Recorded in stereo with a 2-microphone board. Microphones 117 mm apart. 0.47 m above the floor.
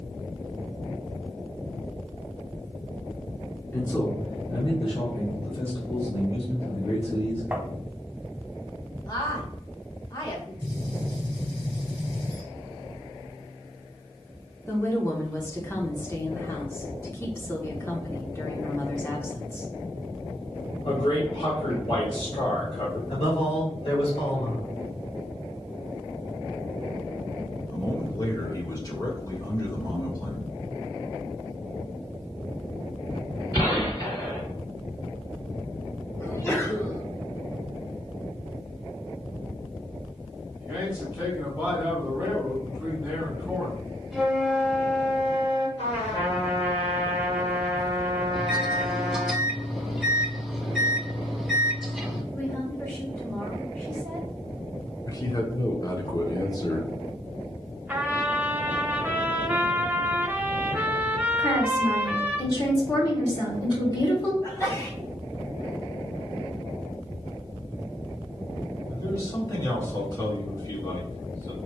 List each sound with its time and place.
3.7 s a man speaking: 20° left (ahead or behind), 0.9 m; by 7.4 s 70° left (ahead or behind), 2.5 m
7.5 s tapping: 15° right (ahead or behind), 0.6 m
9.1 s a woman speaking: 35° left (ahead or behind), 1.3 m
10.6 s a gunshot: 30° left (ahead or behind), 2 m
14.7 s a woman speaking: 20° left (ahead or behind), 0.8 m
20.9 s a man speaking: 50° left (ahead or behind), 2 m
23.1 s a man speaking: 55° left (ahead or behind), 2 m
27.7 s a man speaking: 30° left (ahead or behind), 1.2 m
33.5 s a gunshot: 40° left (ahead or behind), 2 m
36.2 s a sneeze: 25° left (ahead or behind), 0.9 m
40.6 s a man speaking: 10° right (ahead or behind), 1.4 m
44.1 s a flute: 5° right (ahead or behind), 1.5 m
45.8 s a trumpet: 65° left (ahead or behind), 2 m
48.3 s a microwave: 5° right (ahead or behind), 0.8 m
52.3 s a woman speaking: 20° left (ahead or behind), 2 m
55.1 s a man speaking: 35° left (ahead or behind), 0.8 m
57.9 s a trumpet: 15° right (ahead or behind), 0.7 m
61.4 s a woman speaking: 35° left (ahead or behind), 1.6 m
64.4 s a sneeze: 25° left (ahead or behind), 1.1 m
68.9 s a man speaking: 30° left (ahead or behind), 1.3 m